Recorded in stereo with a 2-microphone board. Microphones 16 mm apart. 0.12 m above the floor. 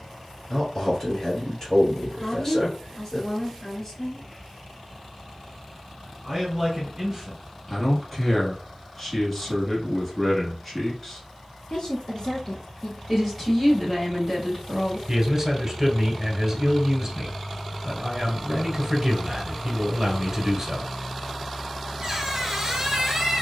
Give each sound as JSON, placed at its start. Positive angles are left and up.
{"t": 0.5, "sound": "a man speaking", "side_deg": 30, "distance_m": 1.8}
{"t": 2.2, "sound": "a woman speaking", "side_deg": 15, "distance_m": 1.8}
{"t": 6.2, "sound": "a man speaking", "side_deg": -20, "distance_m": 1.6}
{"t": 7.7, "sound": "a man speaking", "side_deg": 5, "distance_m": 1.3}
{"t": 11.7, "sound": "a woman speaking", "side_deg": 35, "distance_m": 1.3}
{"t": 13.1, "sound": "a woman speaking", "side_deg": -15, "distance_m": 1.8}
{"t": 15.1, "sound": "a man speaking", "side_deg": -25, "distance_m": 1.2}
{"t": 22.0, "sound": "a squeak", "side_deg": -30, "distance_m": 0.8}